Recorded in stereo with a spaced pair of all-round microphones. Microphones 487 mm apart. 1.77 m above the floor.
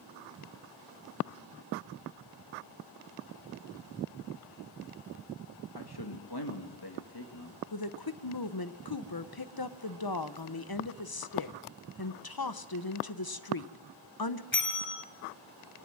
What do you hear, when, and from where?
5.8 s a man speaking: 50° left (ahead or behind), 3 m
7.7 s a woman speaking: 45° left (ahead or behind), 1.2 m
14.5 s a bell: 25° left (ahead or behind), 1.7 m